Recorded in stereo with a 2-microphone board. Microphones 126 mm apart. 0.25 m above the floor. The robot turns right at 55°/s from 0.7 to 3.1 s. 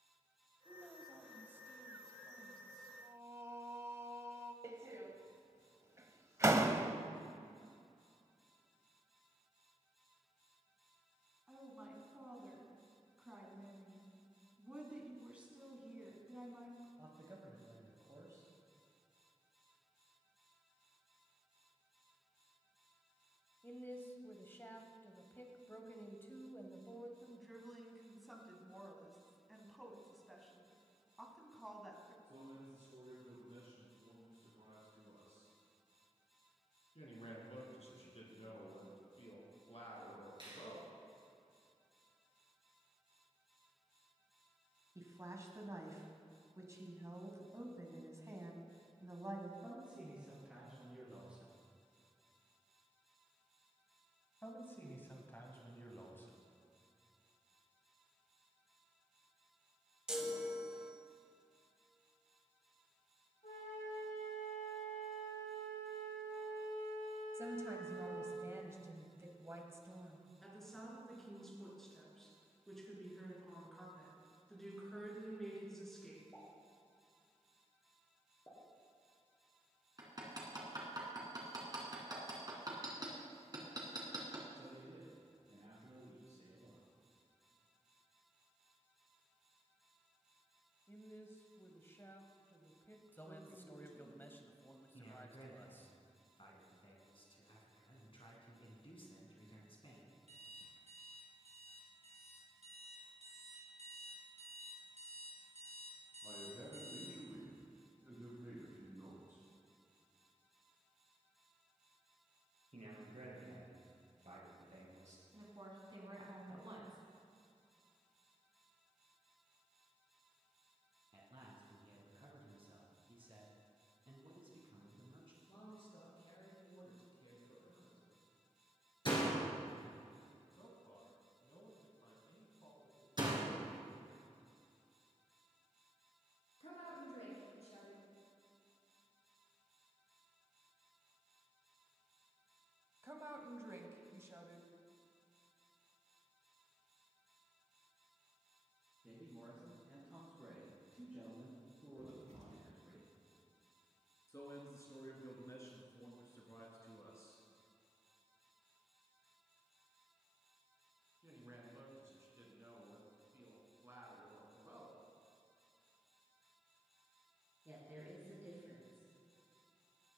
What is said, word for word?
Oh, my father, cried Mary. Would that you were still here, that I might... Off the government land, of course. In this were the shaft of a pick broken in two and the board from dribbling, consumptive moralists, and poets especially, often call that pick. So ends the story of Gilgamesh and woman's surprise to us. Jenny ran a book just so she didn't know whether to feel glad or well. He flashed the knife, which he held open in his hand, in the light of Come and see me sometimes when you're lonesome. Come and see me sometimes when you're lonesome. Sometimes Morris vanished in the thick white storm. At the sound of the king's footsteps, which could be heard upon carpet, the Duke hurriedly made his escape. In this were the shaft of the pick. So ends the story of Gilgamesh and the form which survives to us. Fired the bears to Africa and tried to induce them to return to Spain. I have had an injury and have made a few notes. He now regretted having fired the bears. And of course, they were at home at once. At last, when he had recovered himself, he said, "And what is become of the merchant?" Long stopped carrying orders to get for her husband. So far, no one can find any fault. Come out and drink, he shouted. Come out and drink, he shouted. David Morrison and Thomas Gray, two gentlemen who were looking on at the rate. So ends the story of Gilgamesh and the form which survives to us. Jenny ran low so she didn't know whether to feel glad or well. Yet there is a difference.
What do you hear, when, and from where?
0.7 s a woman speaking: 165° left, 1.2 m; by 2.9 s 75° right, 1.2 m
3.0 s singing: 20° right (ahead or behind), 0.6 m
4.6 s a door slam: 25° right (ahead or behind), 0.7 m
11.5 s a woman speaking: 10° right (ahead or behind), 2.5 m
17.0 s a man speaking: 25° right (ahead or behind), 1.2 m
23.6 s a woman speaking: 20° left (ahead or behind), 1.1 m
27.2 s a woman speaking: centre (ahead or behind), 1.8 m
32.2 s a man speaking: 60° right (ahead or behind), 4.5 m
37.0 s a man speaking: 55° left (ahead or behind), 3 m
40.4 s a finger snap: 40° right (ahead or behind), 4 m
45.0 s a woman speaking: 25° right (ahead or behind), 1.6 m
49.6 s a man speaking: 10° right (ahead or behind), 5 m
54.4 s a man speaking: 20° left (ahead or behind), 1.9 m
60.1 s a chime: 5° right (ahead or behind), 1.3 m
63.4 s a flute: 80° left, 2.5 m
67.3 s a woman speaking: 20° right (ahead or behind), 1.3 m
70.4 s a woman speaking: centre (ahead or behind), 4 m
76.3 s a pop: 20° left (ahead or behind), 4 m
80.0 s hammering: 30° right (ahead or behind), 2 m
84.5 s a man speaking: 65° right (ahead or behind), 4.5 m
90.9 s a woman speaking: 20° left (ahead or behind), 1.1 m
93.1 s a man speaking: 15° left (ahead or behind), 1.0 m
94.9 s a man speaking: 45° left (ahead or behind), 2.5 m
100.3 s an alarm clock: 60° right (ahead or behind), 2.5 m
106.2 s a man speaking: 20° right (ahead or behind), 3 m
112.7 s a man speaking: 75° right (ahead or behind), 5 m
115.3 s a woman speaking: 40° right (ahead or behind), 2 m
121.1 s a man speaking: 45° right (ahead or behind), 2.5 m
125.4 s a woman speaking: 40° left (ahead or behind), 3.5 m
129.1 s a door slam: 40° left (ahead or behind), 3 m
130.5 s a man speaking: 45° left (ahead or behind), 1.6 m
133.2 s a door slam: 40° right (ahead or behind), 2.5 m
136.6 s a woman speaking: 60° left (ahead or behind), 3.5 m
143.0 s a woman speaking: 20° right (ahead or behind), 1.3 m
149.0 s a man speaking: 15° right (ahead or behind), 4.5 m
152.0 s a cupboard door: 65° right (ahead or behind), 0.8 m
154.3 s a man speaking: 25° left (ahead or behind), 2.5 m
161.2 s a man speaking: 25° right (ahead or behind), 3 m
167.7 s a woman speaking: 20° right (ahead or behind), 5 m